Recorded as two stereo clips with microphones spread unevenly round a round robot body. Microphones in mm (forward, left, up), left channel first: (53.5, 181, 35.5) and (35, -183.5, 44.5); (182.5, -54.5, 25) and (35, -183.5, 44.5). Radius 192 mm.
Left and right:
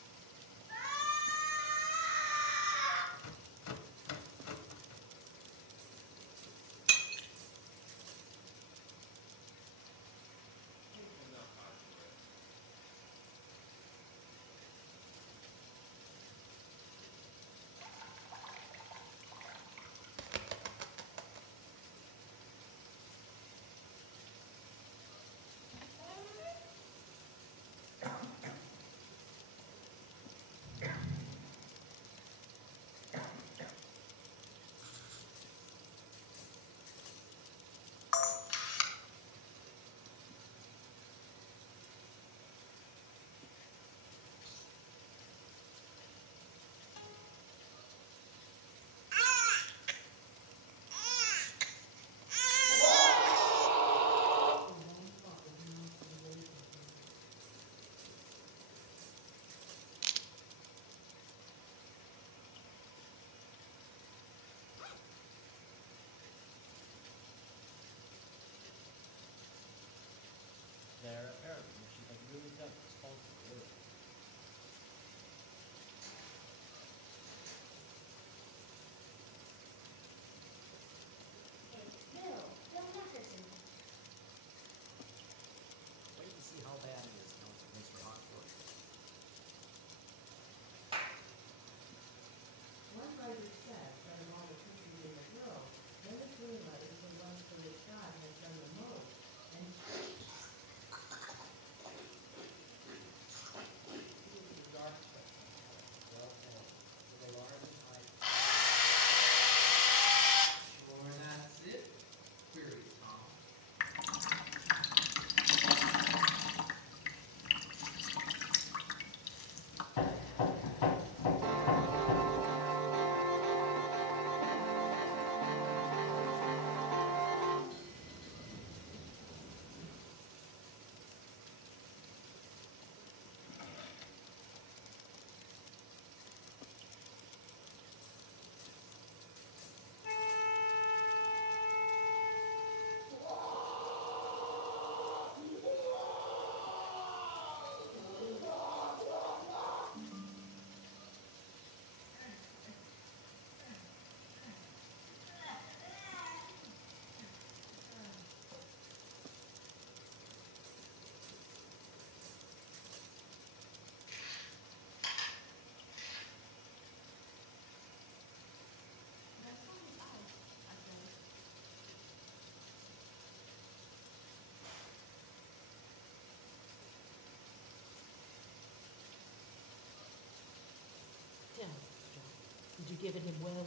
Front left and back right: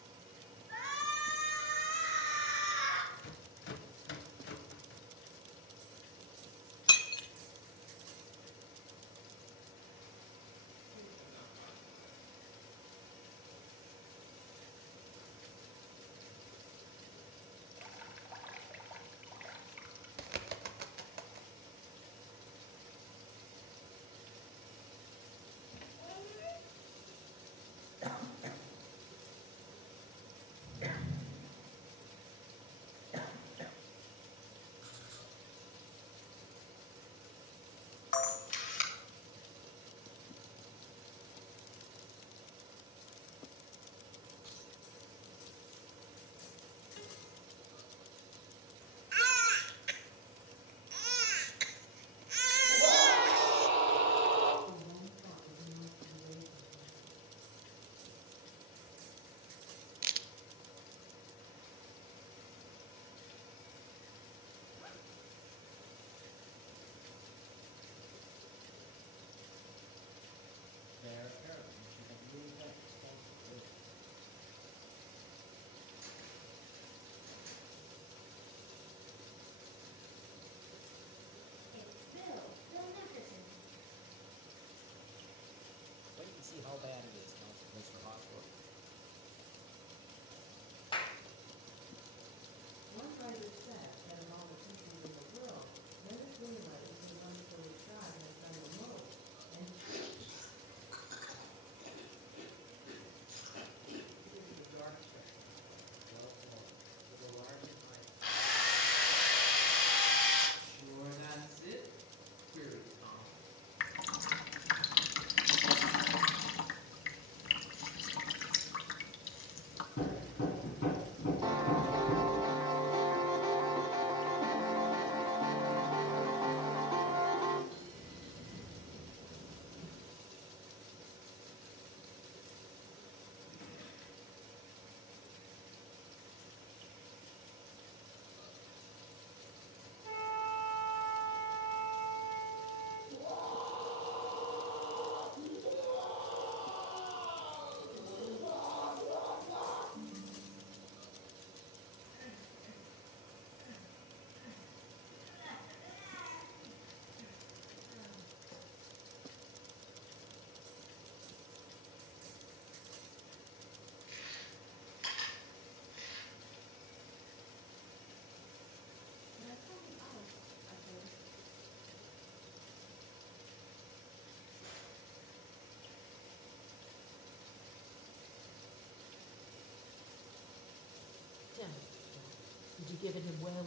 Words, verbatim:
There, apparently, she can use that responsibility. It's Bill, Bill Neckerson. Wait and see how bad it is, counseled Mister Hawksworth. One writer said that of all the countries in the world, Venezuela is the one for which God has done the most, and dark section, well formed, with a large and high. Sure that's it? Queried Tom. Tell us, John, did you give it him well?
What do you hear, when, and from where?
0.7 s a shout: 125° right, 6 m; by 3.0 s 140° right, 6.5 m
3.1 s a rattle: 45° left, 0.9 m
6.9 s breaking glass: 30° right, 1.3 m
10.9 s a man speaking: 155° right, 7.5 m
17.8 s dripping: 60° right, 2 m
20.2 s a bird: 145° right, 0.6 m
25.7 s a squeak: 5° right, 1.3 m
28.0 s a cough: 80° right, 1.6 m
34.8 s writing: 155° right, 1.4 m
38.1 s a camera shutter: 60° left, 1.4 m
44.4 s a dropped coin: 155° right, 6.5 m
47.0 s a guitar: 45° left, 1.6 m
49.1 s a baby crying: 115° right, 0.8 m
52.7 s a scream: 135° right, 2 m
54.6 s a woman speaking: 135° right, 6.5 m
60.0 s a crack: 115° right, 0.5 m
64.7 s a zipper: 125° left, 0.7 m
71.0 s a man speaking: 175° left, 1.8 m
76.0 s a cupboard door: 130° right, 4 m
81.7 s a woman speaking: 150° right, 7 m
86.2 s a man speaking: 85° right, 1.4 m
90.9 s a clap: 20° right, 1.6 m
92.9 s a woman speaking: straight behind, 5 m
99.8 s chewing: 175° right, 7 m
104.2 s a man speaking: 130° right, 5.5 m
108.2 s a drill: 75° left, 1.9 m
110.6 s a woman speaking: 155° right, 3.5 m
113.8 s dripping: 30° left, 0.8 m
120.0 s hammering: 95° left, 0.9 m
121.4 s a piano: 70° right, 2.5 m
127.7 s a bell: 175° left, 4.5 m
133.4 s a drawer: 85° left, 1.0 m
140.0 s a flute: 150° left, 1.5 m
143.1 s a scream: 130° right, 7.5 m
149.9 s a ringtone: 175° right, 0.6 m
152.1 s crying: 160° left, 2.5 m
158.5 s a clink: 15° right, 2.5 m
164.1 s chewing: 170° left, 3.5 m
169.4 s a woman speaking: 125° left, 3 m
174.6 s a crack: 130° right, 4 m
181.5 s a woman speaking: 35° left, 1.3 m